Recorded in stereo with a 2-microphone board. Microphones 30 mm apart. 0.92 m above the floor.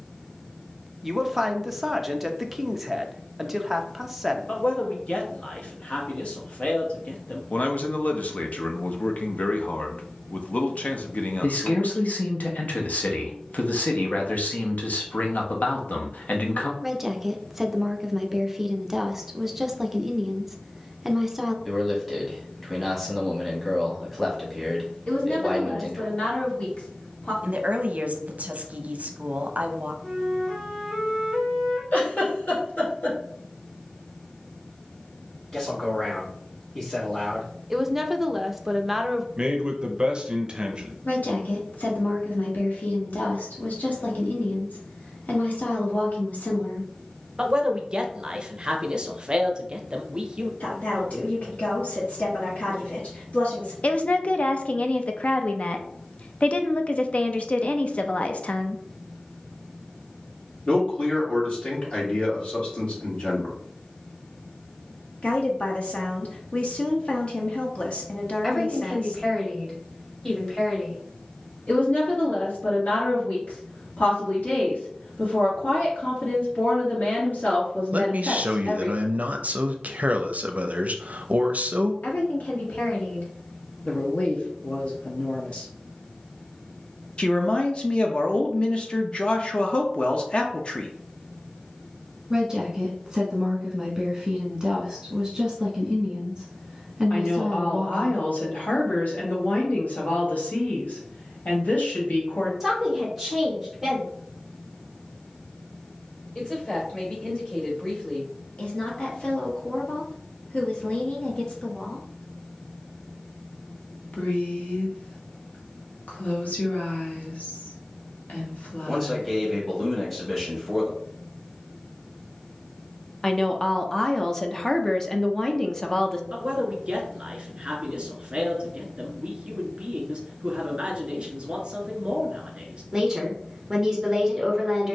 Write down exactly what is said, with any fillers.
You will find the sergeant at the King's Head until half past seven. But whether we get life, happiness, or fail to get them... When I was in the legislature and was working very hard, with little chance of getting out... They scarcely seemed to enter the city, for the city rather seemed to spring up about them and encompass... Red Jacket said the mark of my bare feet in the dust was just like an Indian's, and my style... They were lifted. Between us and the woman and girl, a cleft appeared. It was nevertheless but a matter of weeks. In the early years at the Tuskegee School, I walked... Guess I'll go around, he said aloud. It was nevertheless but a matter of... Made with the best intention. Red Jacket said the mark of my bare feet in the dust was just like an Indian's, and my style of walking was similar. But whether we get life and happiness or fail to get them, we human... That, that'll do. You can go, said Stepan Arkadyevitch, blushing... It was no good asking any of the crowd we met. They didn't look as if they understood any civilized tongue. No clear or distinct idea of substance in general. Guided by the sound, we soon found him helpless in a dark sense. Everything can be parodied, even parody. It was nevertheless but a matter of weeks, possibly days, before a quiet confidence born of the man himself was Let me show you everything. That I am not so careless of others, or so... Everything can be parodied. The relief was enormous. She reminds me of our old minister Joshua Hopewell's apple tree. Red Jacket said the mark of my bare feet in the dust was just like an Indian's. And I know all aisles and harbors and the windings of all the seas. And this should be court... Something had changed then. Its effect may be indicated briefly. Is not that fellow Corval who is leaning against the wall? Breathe. Close your eyes and fly. Once I gave a balloon exhibition for them. I know all aisles and harbors and the windings of all the... But whether we get life and happiness or fail to get them, we human beings who have imaginations want something more nowadays. Later, when these belated overlanders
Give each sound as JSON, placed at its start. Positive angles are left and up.
{"t": 1.0, "sound": "a man speaking", "side_deg": -5, "distance_m": 0.6}
{"t": 4.5, "sound": "a man speaking", "side_deg": 55, "distance_m": 0.8}
{"t": 7.5, "sound": "a man speaking", "side_deg": 60, "distance_m": 0.7}
{"t": 11.4, "sound": "a man speaking", "side_deg": 65, "distance_m": 0.9}
{"t": 16.8, "sound": "a woman speaking", "side_deg": -10, "distance_m": 0.5}
{"t": 21.6, "sound": "a man speaking", "side_deg": 0, "distance_m": 1.5}
{"t": 25.1, "sound": "a woman speaking", "side_deg": 40, "distance_m": 1.6}
{"t": 27.4, "sound": "a woman speaking", "side_deg": -60, "distance_m": 0.6}
{"t": 30.0, "sound": "a flute", "side_deg": 20, "distance_m": 1.0}
{"t": 31.9, "sound": "a giggle", "side_deg": 65, "distance_m": 1.8}
{"t": 35.5, "sound": "a man speaking", "side_deg": 15, "distance_m": 2.0}
{"t": 37.7, "sound": "a woman speaking", "side_deg": -10, "distance_m": 0.5}
{"t": 39.4, "sound": "a man speaking", "side_deg": -30, "distance_m": 0.6}
{"t": 41.0, "sound": "a woman speaking", "side_deg": 75, "distance_m": 1.5}
{"t": 47.4, "sound": "a man speaking", "side_deg": -30, "distance_m": 0.6}
{"t": 50.6, "sound": "a woman speaking", "side_deg": 50, "distance_m": 1.4}
{"t": 53.8, "sound": "a woman speaking", "side_deg": 50, "distance_m": 0.5}
{"t": 60.6, "sound": "a man speaking", "side_deg": 40, "distance_m": 2.0}
{"t": 65.2, "sound": "a woman speaking", "side_deg": 45, "distance_m": 0.8}
{"t": 68.4, "sound": "a woman speaking", "side_deg": 20, "distance_m": 2.0}
{"t": 71.7, "sound": "a woman speaking", "side_deg": 60, "distance_m": 1.6}
{"t": 77.9, "sound": "a man speaking", "side_deg": -60, "distance_m": 0.5}
{"t": 82.0, "sound": "a woman speaking", "side_deg": 70, "distance_m": 1.5}
{"t": 83.8, "sound": "a man speaking", "side_deg": 40, "distance_m": 0.6}
{"t": 87.2, "sound": "a man speaking", "side_deg": 35, "distance_m": 0.7}
{"t": 92.3, "sound": "a woman speaking", "side_deg": -15, "distance_m": 1.1}
{"t": 97.1, "sound": "a woman speaking", "side_deg": 65, "distance_m": 1.8}
{"t": 102.6, "sound": "a woman speaking", "side_deg": -10, "distance_m": 1.4}
{"t": 106.3, "sound": "a woman speaking", "side_deg": 30, "distance_m": 2.5}
{"t": 108.6, "sound": "a woman speaking", "side_deg": 40, "distance_m": 1.2}
{"t": 114.1, "sound": "a woman speaking", "side_deg": 75, "distance_m": 1.4}
{"t": 118.8, "sound": "a man speaking", "side_deg": 15, "distance_m": 2.0}
{"t": 123.2, "sound": "a woman speaking", "side_deg": 20, "distance_m": 0.5}
{"t": 126.3, "sound": "a man speaking", "side_deg": -35, "distance_m": 1.5}
{"t": 132.9, "sound": "a woman speaking", "side_deg": -10, "distance_m": 0.8}